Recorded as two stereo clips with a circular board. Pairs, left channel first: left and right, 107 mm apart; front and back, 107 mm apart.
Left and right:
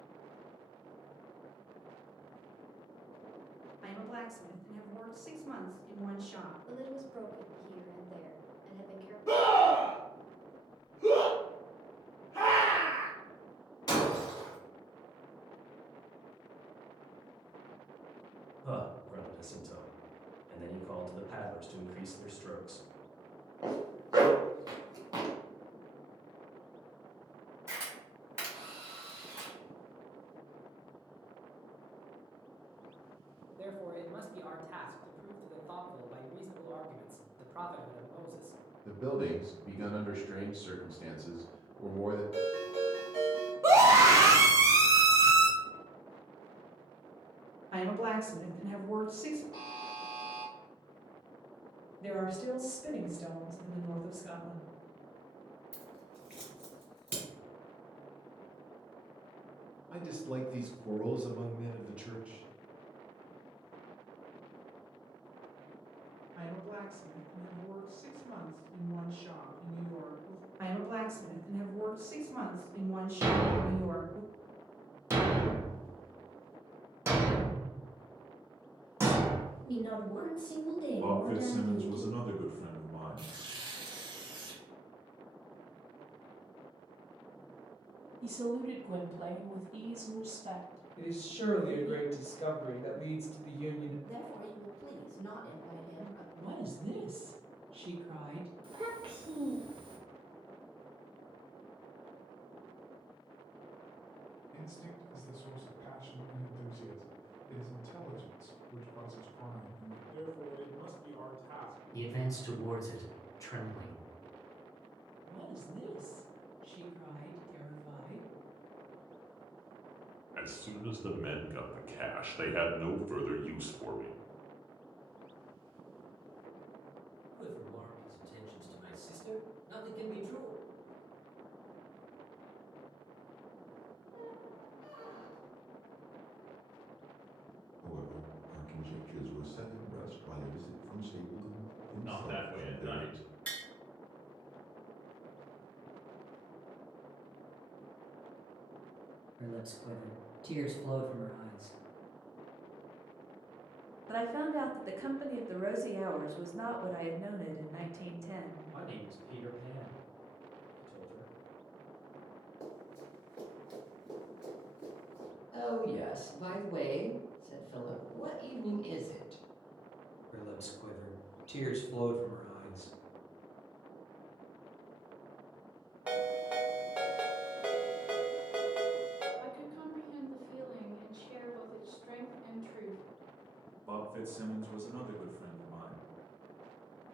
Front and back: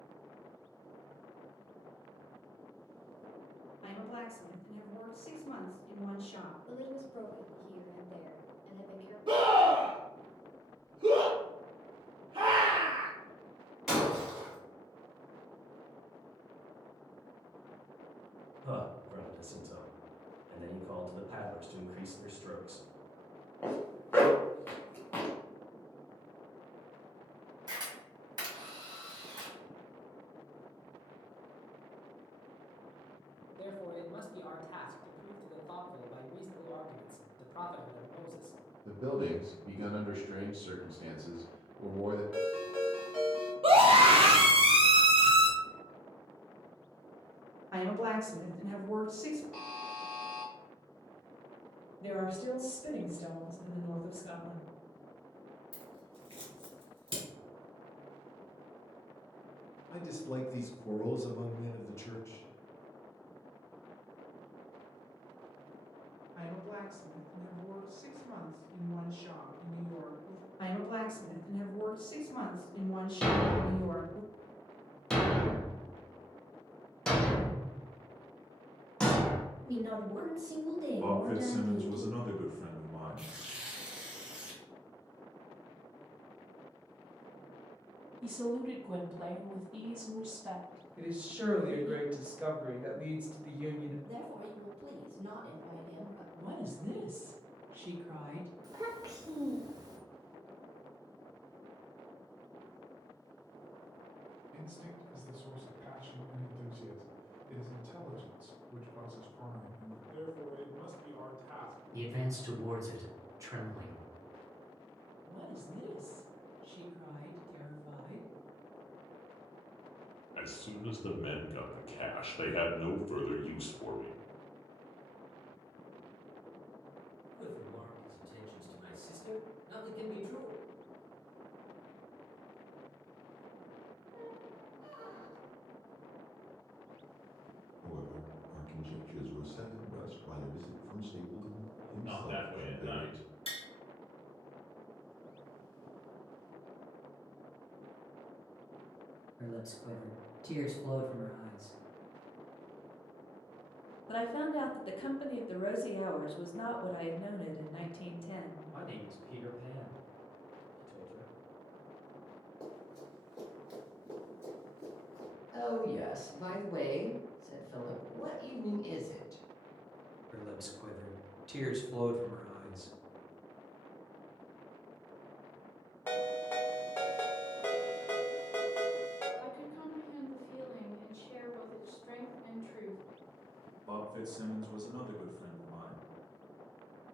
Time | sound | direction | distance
3.8 | a woman speaking | 5° right | 0.7 m
6.7 | a woman speaking | 5° right | 0.8 m
9.3 | a scream | 150° left | 0.7 m
13.9 | breaking glass | 95° left | 1.4 m
18.6 | a man speaking | 175° left | 0.9 m
23.6 | a zipper | 60° right | 0.6 m
27.7 | a camera shutter | 150° right | 1.6 m
33.6 | a man speaking | 25° right | 0.6 m
38.9 | a man speaking | 170° right | 0.5 m
42.3 | a ringtone | 105° right | 1.4 m
43.6 | a scream | 155° right | 0.7 m
47.7 | a woman speaking | 120° right | 1.2 m
49.5 | a buzzer | 80° left | 1.5 m
52.0 | a woman speaking | straight ahead | 1.2 m
55.7 | scissors | 160° right | 1.7 m
59.9 | a man speaking | 25° right | 0.5 m
66.3 | a woman speaking | 120° right | 1.3 m
70.6 | a woman speaking | 30° right | 0.9 m
73.2 | a thud | 70° right | 0.6 m
79.6 | a woman speaking | 130° left | 0.9 m
81.0 | a man speaking | 95° right | 0.6 m
83.2 | tearing paper | 105° right | 0.6 m
88.2 | a woman speaking | 105° right | 1.5 m
91.0 | a woman speaking | 100° left | 0.8 m
94.0 | a woman speaking | 165° left | 0.7 m
96.3 | a woman speaking | 110° right | 0.6 m
98.6 | a child speaking | 130° right | 0.7 m
104.5 | a man speaking | 120° left | 0.6 m
110.1 | a man speaking | 105° right | 1.2 m
111.9 | a man speaking | 135° left | 0.7 m
115.2 | a woman speaking | 170° right | 1.5 m
120.4 | a man speaking | 20° right | 0.6 m
127.3 | a man speaking | 150° right | 1.3 m
134.1 | a squeak | 130° right | 1.0 m
137.8 | a man speaking | 160° right | 1.2 m
142.0 | a man speaking | 170° right | 1.0 m
143.5 | tapping | 10° left | 0.5 m
149.4 | a man speaking | 60° right | 0.9 m
154.1 | a woman speaking | 30° right | 0.5 m
158.7 | a man speaking | 90° right | 0.6 m
162.6 | running footsteps | 70° left | 1.3 m
165.5 | a woman speaking | 55° left | 0.9 m
170.3 | a man speaking | 90° left | 0.6 m
176.1 | a ringtone | 30° right | 0.5 m
179.4 | a woman speaking | 60° right | 0.8 m
183.9 | a man speaking | 155° right | 0.7 m